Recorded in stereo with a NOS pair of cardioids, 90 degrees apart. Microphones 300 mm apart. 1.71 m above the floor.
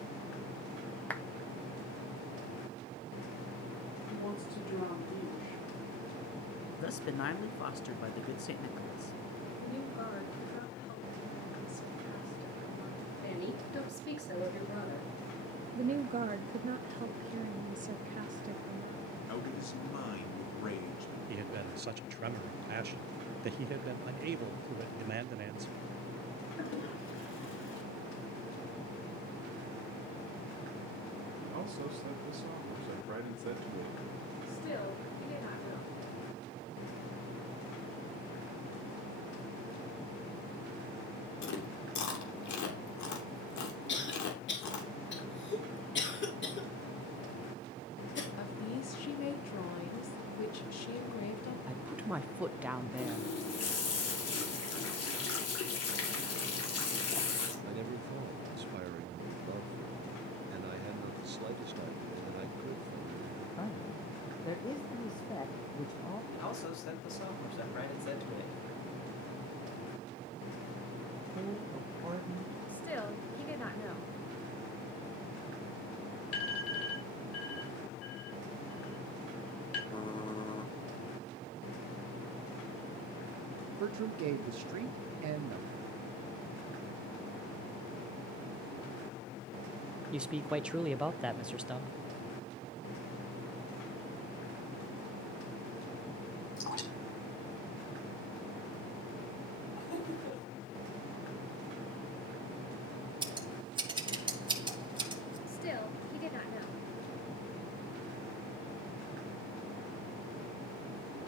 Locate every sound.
1.1 s a clap: 5° left, 1.1 m
4.1 s a woman speaking: 45° left, 4.5 m
6.8 s a man speaking: 50° left, 0.8 m
9.6 s a woman speaking: 55° left, 5.5 m
13.2 s a woman speaking: 35° left, 4.5 m
15.8 s a woman speaking: 25° right, 0.6 m
19.3 s a man speaking: 65° left, 2 m
21.3 s a man speaking: 35° right, 0.6 m
26.6 s a toilet flushing: 40° left, 3.5 m
31.4 s a man speaking: 40° right, 1.8 m
34.5 s a woman speaking: 55° left, 5 m
41.4 s chewing: 70° left, 2.5 m
43.9 s a cough: 40° left, 3 m
48.4 s a woman speaking: 60° left, 1.8 m
51.7 s a woman speaking: 5° right, 0.7 m
53.0 s a running tap: 55° left, 3.5 m
57.7 s a man speaking: 35° right, 0.6 m
63.6 s a man speaking: 15° left, 1.0 m
66.3 s a man speaking: 70° left, 3.5 m
71.3 s a woman speaking: 15° right, 2.5 m
72.7 s a woman speaking: 5° left, 2 m
76.3 s an alarm: 55° left, 6 m
79.9 s typing on a keyboard: 15° left, 1.1 m
83.8 s a man speaking: 70° right, 0.6 m
90.1 s a man speaking: 5° right, 0.6 m
96.6 s dripping: 55° left, 8 m
99.8 s laughter: 60° left, 8.5 m
103.2 s scissors: 15° right, 2 m
105.5 s a woman speaking: 30° left, 1.7 m